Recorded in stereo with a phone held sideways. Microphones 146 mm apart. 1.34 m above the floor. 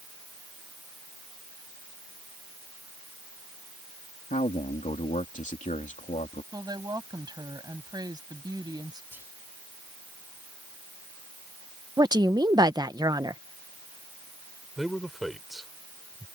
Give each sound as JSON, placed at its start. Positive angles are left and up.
{"t": 4.3, "sound": "a man speaking", "side_deg": 55}
{"t": 6.5, "sound": "a woman speaking", "side_deg": -25}
{"t": 9.1, "sound": "whispering", "side_deg": -15}
{"t": 12.0, "sound": "a woman speaking", "side_deg": -25}
{"t": 14.8, "sound": "a man speaking", "side_deg": 0}